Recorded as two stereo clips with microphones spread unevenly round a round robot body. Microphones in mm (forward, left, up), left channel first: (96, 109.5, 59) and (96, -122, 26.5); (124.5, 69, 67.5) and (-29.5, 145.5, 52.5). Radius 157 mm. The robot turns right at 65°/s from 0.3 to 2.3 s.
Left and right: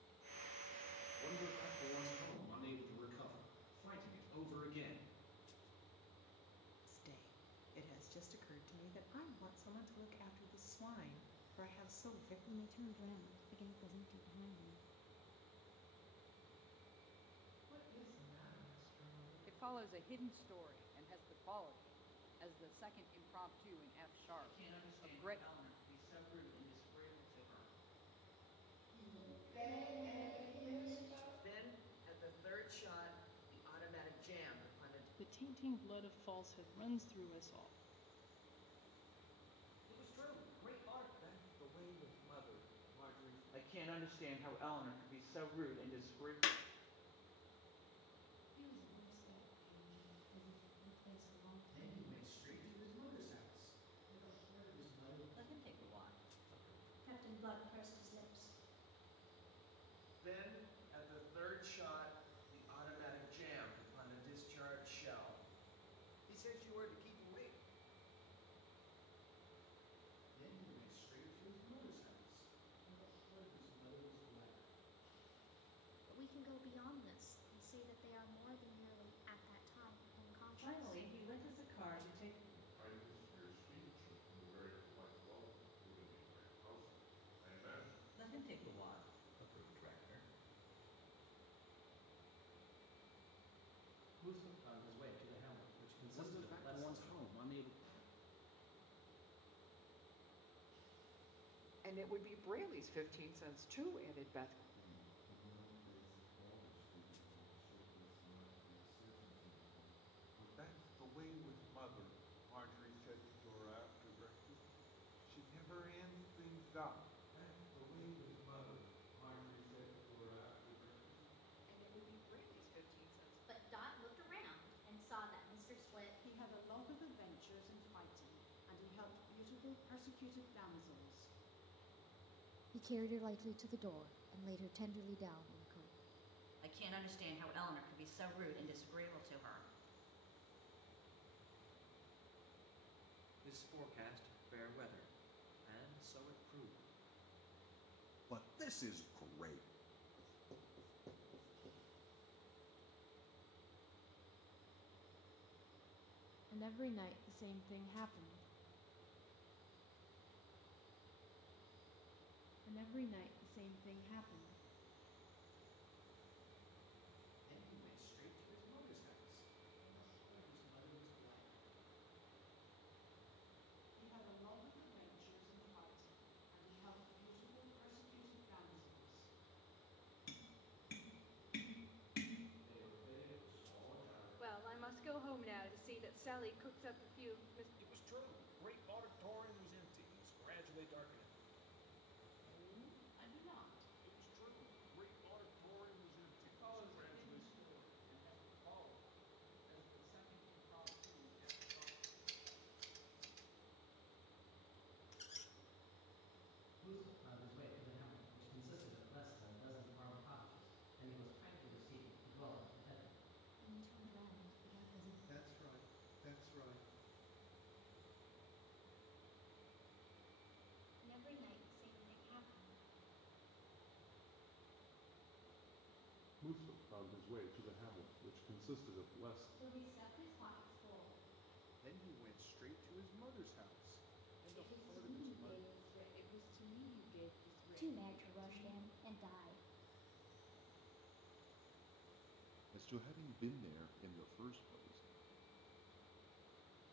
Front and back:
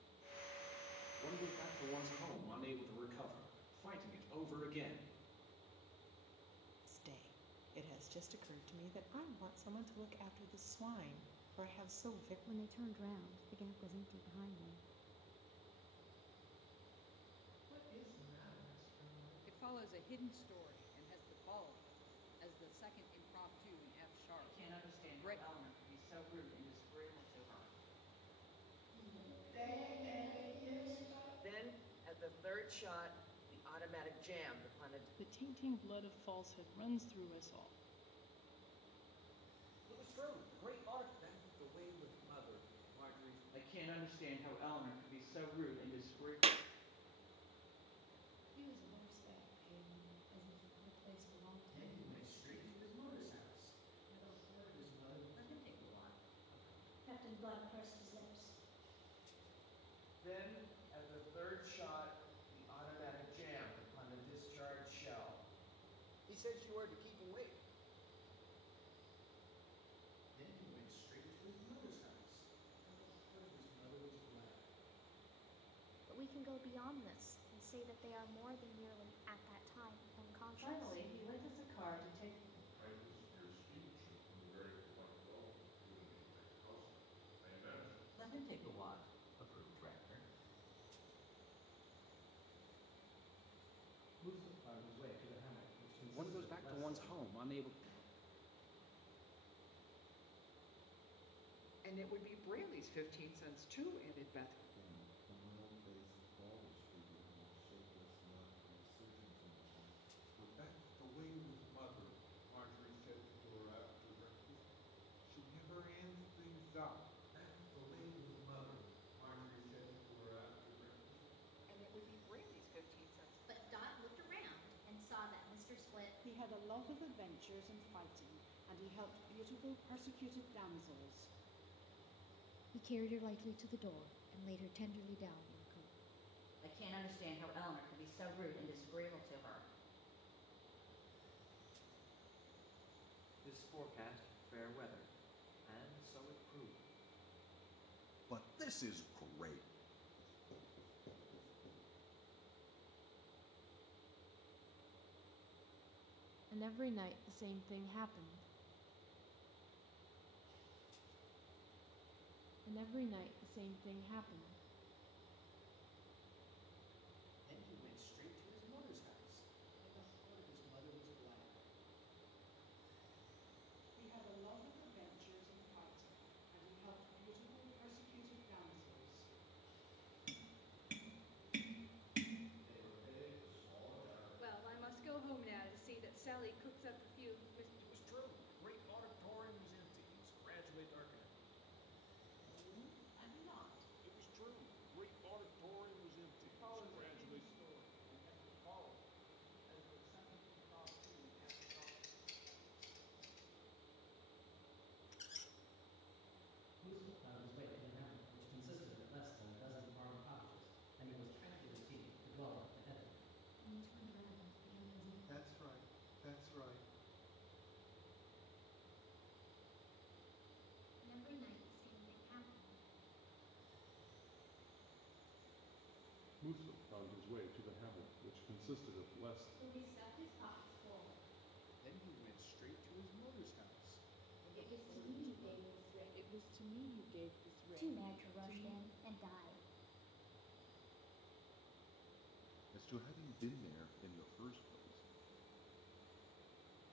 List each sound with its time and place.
1.2 s a man speaking: 10° right, 9 m; by 5.0 s 65° left, 9 m
6.9 s a woman speaking: 135° left, 1.1 m
12.5 s a woman speaking: 115° left, 0.6 m
17.7 s a woman speaking: 170° right, 6.5 m
19.5 s a woman speaking: 15° right, 1.0 m
24.4 s a woman speaking: 70° left, 6 m
28.9 s singing: 170° right, 5 m
31.4 s a woman speaking: 70° left, 3 m
35.2 s a woman speaking: 25° left, 1.0 m
39.9 s a man speaking: 90° left, 2.5 m
41.2 s a man speaking: 165° left, 2.5 m
43.5 s a woman speaking: 5° left, 2 m
46.4 s a clap: 110° left, 0.6 m
48.5 s a woman speaking: 125° left, 3.5 m
51.7 s a man speaking: 145° right, 9.5 m
55.3 s a man speaking: 25° right, 4.5 m
57.0 s a woman speaking: 135° right, 3 m
60.2 s a woman speaking: 100° right, 4 m
66.3 s a man speaking: 90° left, 2 m
70.3 s a man speaking: 145° left, 9.5 m
76.1 s a woman speaking: 90° left, 1.3 m
80.6 s a woman speaking: 40° left, 4.5 m
82.5 s a man speaking: 170° right, 8.5 m
88.2 s a man speaking: 40° left, 5.5 m
94.2 s a man speaking: 110° right, 4.5 m
96.1 s a man speaking: 65° left, 1.1 m
97.8 s a snare drum: 170° left, 9.5 m
101.8 s a woman speaking: 15° right, 1.6 m
104.8 s a man speaking: 115° left, 2.5 m
110.6 s a man speaking: 5° left, 4 m
117.3 s a man speaking: 165° left, 8 m
121.7 s a woman speaking: 55° left, 3 m
123.5 s a woman speaking: 175° right, 2.5 m
126.2 s a woman speaking: 115° left, 1.4 m
132.7 s a woman speaking: 35° right, 0.7 m
136.6 s a woman speaking: 100° right, 2.0 m
143.4 s a man speaking: 110° right, 1.7 m
148.3 s a man speaking: 15° left, 0.8 m
150.2 s writing: 15° right, 4.5 m
156.5 s a woman speaking: 160° left, 0.6 m
162.7 s a woman speaking: 135° left, 0.8 m
167.4 s a man speaking: 105° left, 5 m
174.0 s a woman speaking: 125° left, 5.5 m
180.3 s tapping: 140° left, 1.4 m
182.7 s a man speaking: 170° left, 8.5 m
184.4 s a woman speaking: straight ahead, 1.8 m
187.8 s a man speaking: 35° right, 2 m
192.4 s a woman speaking: 30° left, 6.5 m
194.0 s a man speaking: 115° left, 1.4 m
196.4 s a woman speaking: 130° right, 3 m
200.9 s scissors: 75° right, 1.2 m
205.1 s a squeak: 25° left, 0.9 m
206.8 s a man speaking: 125° left, 8 m
213.6 s a woman speaking: 15° right, 8 m
215.3 s a man speaking: 45° left, 8 m
221.0 s a woman speaking: 25° right, 8.5 m
226.4 s a man speaking: 160° right, 1.1 m
229.6 s a woman speaking: 160° left, 4.5 m
231.8 s a man speaking: 20° right, 1.5 m
234.6 s a woman speaking: 135° left, 3 m
236.2 s a woman speaking: 100° left, 1.1 m
237.8 s a woman speaking: 150° right, 1.3 m
242.7 s a man speaking: 70° right, 0.8 m